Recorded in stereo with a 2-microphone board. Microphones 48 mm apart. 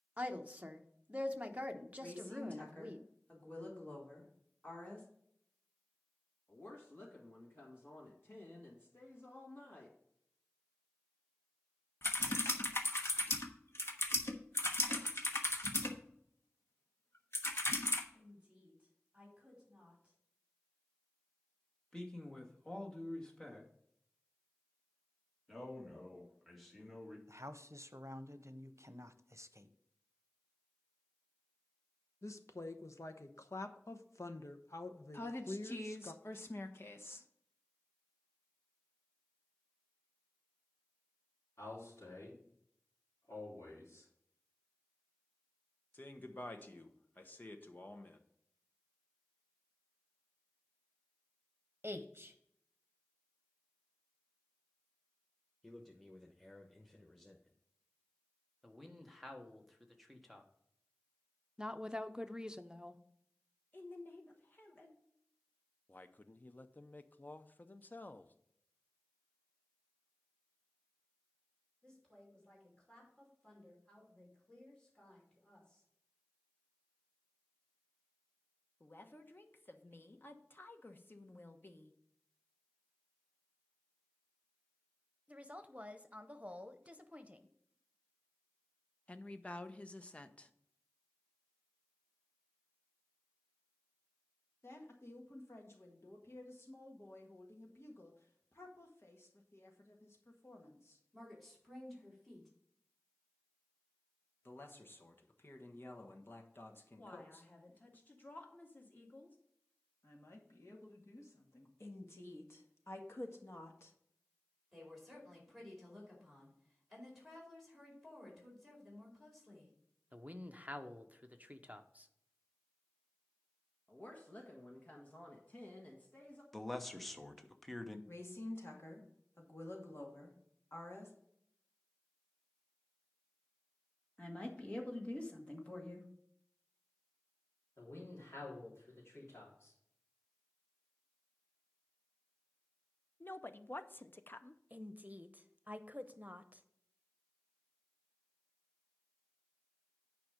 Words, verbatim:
Idle, sir. There's my garden, just Tracy a ruin Tucker, of wheat. Aguila Glover, R S. A worse-looking one comes on at ten and stays all night. Indeed, I could not. Speaking with all due respect. No, no, I see no reason. The house is surrounded and you cannot escape. This plague was like a clap of thunder out of a cottage clear cheese sky. Or smear case. I'll stay. Always. Saying goodbye to you, I say it to all men. H. He looked at me with an air of infinite resentment. The wind howled through the treetop. Not without good reason, though. In the name of heaven. Why couldn't he let them make cloth for themselves? This plague was like a clap of thunder out of a clear sky to us. Whoever drinks of me, a tiger soon will be. The result was, on the whole, disappointing. Henry bowed his assent. Then at the open French window appeared a small boy holding a bugle, purple-faced with the effort of his performance. Margaret sprang to her feet. The lesser sort appeared in yellow and black dogskin Why, coats. Why, I haven't touched a drop, Missus Eagles. I might be able to do something. Indeed, I could not. They were certainly pretty to look upon, and the travelers hurried forward to observe them more closely. The wind howled through the treetops. A worse-looking one comes on at ten and stays on. The lesser sort appeared in Racine Tucker, Aguila Glover, R S. I might be able to do something for you. The wind howled through the treetops. Nobody wants him to come. Indeed, I could not.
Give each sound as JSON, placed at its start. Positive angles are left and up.
{"t": 0.2, "sound": "a woman speaking", "side_deg": -30, "distance_m": 1.0}
{"t": 2.0, "sound": "a woman speaking", "side_deg": 30, "distance_m": 3.0}
{"t": 6.5, "sound": "a woman speaking", "side_deg": 55, "distance_m": 2.5}
{"t": 12.0, "sound": "typing on a keyboard", "side_deg": 60, "distance_m": 1.1}
{"t": 18.1, "sound": "a woman speaking", "side_deg": -20, "distance_m": 5.0}
{"t": 21.9, "sound": "a man speaking", "side_deg": 15, "distance_m": 2.0}
{"t": 25.5, "sound": "a man speaking", "side_deg": 0, "distance_m": 2.5}
{"t": 27.3, "sound": "a man speaking", "side_deg": -75, "distance_m": 0.7}
{"t": 32.2, "sound": "a woman speaking", "side_deg": 85, "distance_m": 0.9}
{"t": 35.1, "sound": "a woman speaking", "side_deg": 55, "distance_m": 1.1}
{"t": 41.6, "sound": "a man speaking", "side_deg": 75, "distance_m": 4.0}
{"t": 45.9, "sound": "a man speaking", "side_deg": 40, "distance_m": 1.1}
{"t": 51.8, "sound": "a woman speaking", "side_deg": -45, "distance_m": 0.7}
{"t": 55.6, "sound": "a man speaking", "side_deg": 5, "distance_m": 1.1}
{"t": 58.6, "sound": "a man speaking", "side_deg": 0, "distance_m": 1.4}
{"t": 61.6, "sound": "a woman speaking", "side_deg": -15, "distance_m": 0.6}
{"t": 63.7, "sound": "a woman speaking", "side_deg": 40, "distance_m": 1.1}
{"t": 65.9, "sound": "a man speaking", "side_deg": 35, "distance_m": 0.6}
{"t": 71.8, "sound": "a woman speaking", "side_deg": 15, "distance_m": 5.5}
{"t": 78.8, "sound": "a woman speaking", "side_deg": 45, "distance_m": 1.0}
{"t": 85.3, "sound": "a woman speaking", "side_deg": -25, "distance_m": 0.7}
{"t": 89.1, "sound": "a woman speaking", "side_deg": 25, "distance_m": 0.7}
{"t": 94.6, "sound": "a woman speaking", "side_deg": 60, "distance_m": 1.5}
{"t": 101.1, "sound": "a woman speaking", "side_deg": 0, "distance_m": 4.0}
{"t": 104.5, "sound": "a man speaking", "side_deg": 45, "distance_m": 1.2}
{"t": 107.0, "sound": "a woman speaking", "side_deg": 40, "distance_m": 1.9}
{"t": 110.0, "sound": "a woman speaking", "side_deg": 85, "distance_m": 2.5}
{"t": 111.8, "sound": "a woman speaking", "side_deg": 65, "distance_m": 1.6}
{"t": 114.7, "sound": "a woman speaking", "side_deg": 0, "distance_m": 4.5}
{"t": 120.1, "sound": "a man speaking", "side_deg": -35, "distance_m": 0.8}
{"t": 123.9, "sound": "a woman speaking", "side_deg": 35, "distance_m": 1.4}
{"t": 126.5, "sound": "a man speaking", "side_deg": 0, "distance_m": 1.0}
{"t": 128.1, "sound": "a woman speaking", "side_deg": 60, "distance_m": 2.5}
{"t": 134.2, "sound": "a woman speaking", "side_deg": 25, "distance_m": 2.0}
{"t": 137.8, "sound": "a man speaking", "side_deg": 60, "distance_m": 3.5}
{"t": 143.2, "sound": "a woman speaking", "side_deg": 45, "distance_m": 0.6}
{"t": 144.7, "sound": "a woman speaking", "side_deg": -30, "distance_m": 0.7}